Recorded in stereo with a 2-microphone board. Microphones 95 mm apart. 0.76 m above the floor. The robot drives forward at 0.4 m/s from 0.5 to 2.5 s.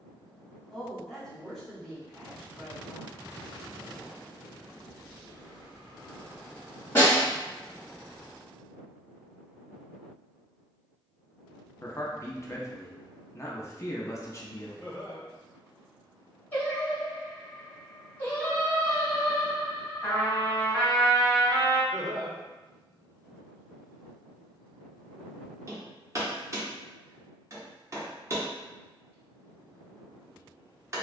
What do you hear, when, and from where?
0.7 s a woman speaking: 5° left (ahead or behind), 1.1 m; by 3.1 s centre (ahead or behind), 1.8 m
7.0 s a snare drum: 25° left (ahead or behind), 1.6 m
11.8 s a man speaking: 30° left (ahead or behind), 0.5 m
14.8 s laughter: 30° left (ahead or behind), 0.8 m
16.5 s singing: 20° left (ahead or behind), 1.0 m
20.0 s a trumpet: 15° left (ahead or behind), 1.3 m
21.9 s laughter: 45° right (ahead or behind), 0.6 m
25.7 s hammering: 35° right (ahead or behind), 0.8 m